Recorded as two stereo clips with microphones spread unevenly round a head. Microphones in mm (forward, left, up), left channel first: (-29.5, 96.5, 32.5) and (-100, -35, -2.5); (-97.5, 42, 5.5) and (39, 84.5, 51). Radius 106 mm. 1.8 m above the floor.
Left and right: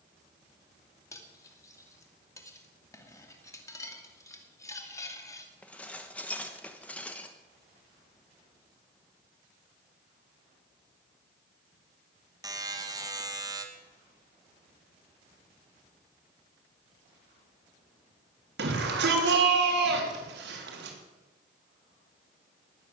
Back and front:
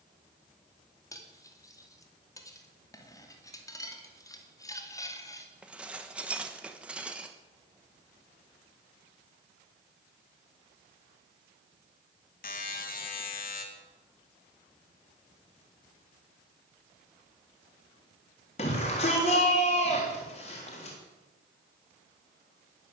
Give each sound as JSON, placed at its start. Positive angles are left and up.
{"t": 1.1, "sound": "cutlery clinking", "azimuth_deg": 125, "distance_m": 2.5}
{"t": 5.6, "sound": "dishes clattering", "azimuth_deg": 25, "distance_m": 1.0}
{"t": 12.4, "sound": "a buzzer", "azimuth_deg": 175, "distance_m": 2.0}
{"t": 18.6, "sound": "a shout", "azimuth_deg": -100, "distance_m": 3.5}